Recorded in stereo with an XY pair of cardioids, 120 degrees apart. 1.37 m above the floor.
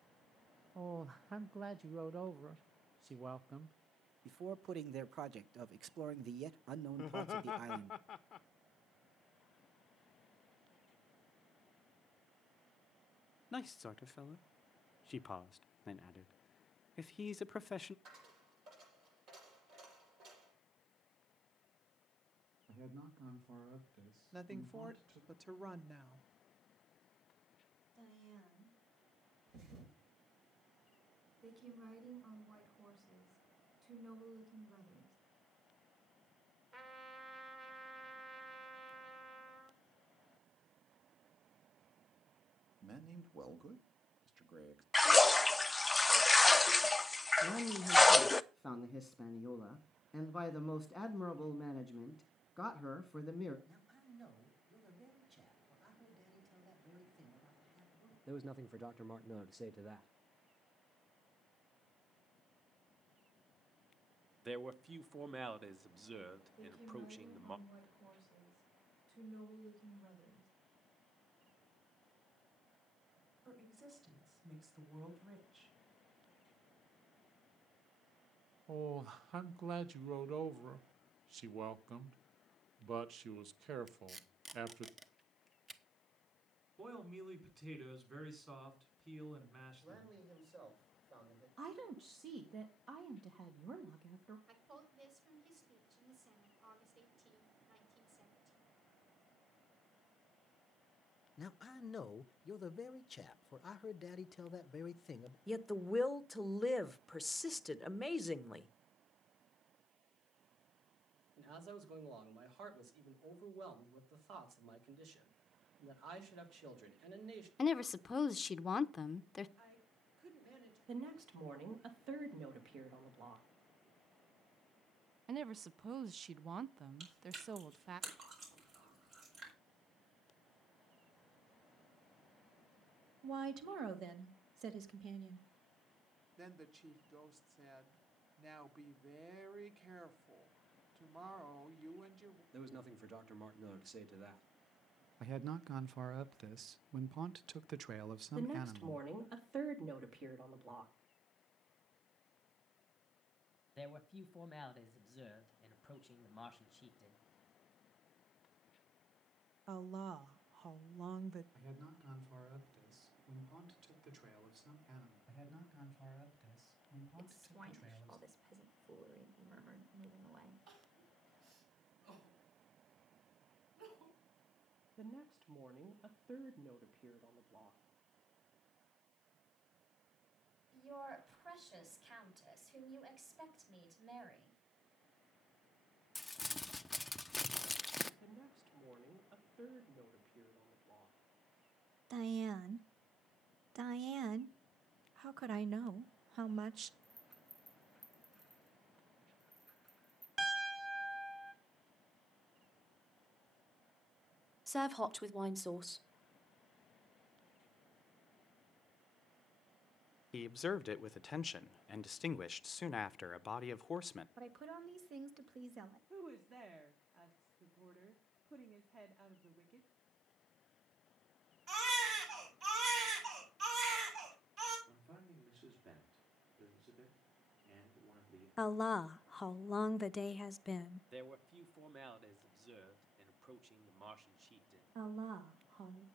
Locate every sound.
0.8 s a man speaking: 30° right, 0.6 m
4.2 s a man speaking: 60° right, 0.7 m
6.9 s laughter: 50° left, 0.6 m
13.5 s a man speaking: 30° left, 0.6 m
18.1 s a dropped coin: 65° right, 8 m
22.7 s a man speaking: 65° right, 2 m
24.3 s a woman speaking: 10° right, 0.9 m
27.9 s a woman speaking: 65° right, 6.5 m
29.5 s a thud: 70° right, 8.5 m
31.4 s a woman speaking: 25° right, 5.5 m
36.7 s a trumpet: 25° right, 2 m
42.8 s a man speaking: 40° right, 1.5 m
44.9 s a splash: 10° left, 0.6 m
47.4 s a man speaking: 5° left, 1.5 m
53.7 s a man speaking: 30° right, 5 m
58.3 s a man speaking: 15° right, 0.6 m
64.5 s a man speaking: 25° right, 1.0 m
66.6 s a woman speaking: 70° right, 8 m
73.5 s a woman speaking: 30° right, 6 m
78.7 s a man speaking: 55° right, 1.0 m
83.9 s tape being pulled: 25° right, 1.0 m
86.8 s a man speaking: 25° right, 4.5 m
89.8 s a man speaking: 40° right, 6.5 m
91.6 s a woman speaking: 50° right, 1.6 m
94.5 s a woman speaking: 35° right, 5.5 m
101.4 s a man speaking: 30° left, 0.7 m
105.5 s a woman speaking: 5° left, 0.9 m
111.4 s a man speaking: 70° right, 3 m
117.6 s a woman speaking: 30° left, 0.7 m
119.6 s a woman speaking: 55° right, 5.5 m
120.9 s a woman speaking: 65° right, 3 m
125.3 s a woman speaking: 40° right, 0.5 m
127.0 s chewing: 50° right, 6.5 m
133.2 s a woman speaking: 65° right, 1.9 m
136.4 s a woman speaking: 30° right, 1.6 m
142.5 s a man speaking: 40° right, 1.7 m
145.2 s a man speaking: 55° right, 0.6 m
148.3 s a woman speaking: 50° right, 3 m
153.8 s a man speaking: 15° left, 1.1 m
159.7 s a woman speaking: 50° right, 0.8 m
161.5 s a man speaking: 50° right, 4.5 m
165.3 s a man speaking: 35° right, 6.5 m
167.2 s a woman speaking: 30° right, 2.5 m
170.7 s crying: 65° right, 8 m
175.0 s a woman speaking: 30° right, 1.3 m
180.7 s a woman speaking: 30° right, 5.5 m
186.2 s crumpling: 10° left, 0.6 m
188.2 s a woman speaking: 50° right, 3 m
192.1 s a woman speaking: 55° right, 0.8 m
197.0 s a rattle: 10° right, 2.5 m
200.4 s a piano: 30° right, 2 m
204.7 s a woman speaking: 5° right, 0.9 m
210.3 s a man speaking: 35° left, 0.7 m
214.4 s a woman speaking: 50° right, 1.7 m
216.1 s a woman speaking: 35° right, 1.7 m
221.7 s a baby crying: 55° right, 7 m
224.9 s a man speaking: 50° right, 3.5 m
228.6 s a woman speaking: 20° left, 0.6 m
231.1 s a man speaking: 35° right, 1.6 m
234.9 s a woman speaking: 70° right, 1.8 m